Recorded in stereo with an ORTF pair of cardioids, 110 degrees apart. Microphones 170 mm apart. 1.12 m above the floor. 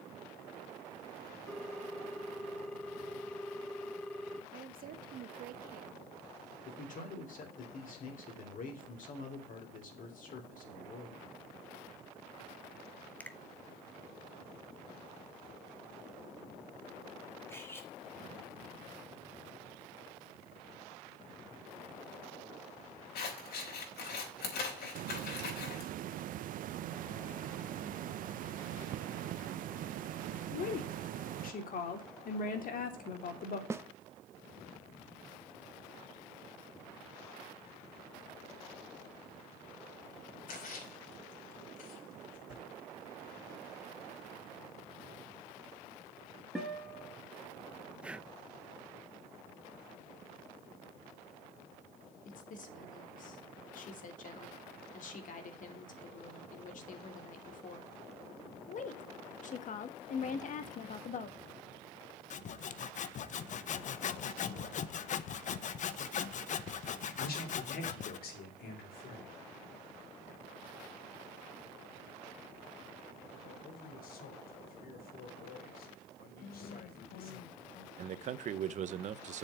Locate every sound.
1.5 s a ringtone: 5° left, 0.9 m
4.5 s a woman speaking: 60° right, 1.7 m
6.6 s a man speaking: 55° left, 3.5 m
13.2 s a finger snap: 10° left, 1.2 m
17.5 s cutlery clinking: 15° left, 3.5 m
23.1 s scissors: 70° left, 4.5 m
24.9 s a hiss: 55° right, 0.6 m
30.5 s a woman speaking: 60° left, 3 m
33.7 s a snare drum: 15° right, 0.8 m
40.5 s a splash: 55° left, 4.5 m
46.5 s a guitar: straight ahead, 3 m
48.0 s breathing: 5° right, 0.7 m
52.2 s a woman speaking: 55° left, 2.5 m
58.7 s a woman speaking: 50° left, 1.6 m
62.3 s sawing: 50° left, 0.8 m
67.2 s a man speaking: 65° left, 5 m
73.5 s a man speaking: 65° left, 4 m
76.4 s a woman speaking: 70° left, 1.5 m
78.0 s a man speaking: 50° right, 0.9 m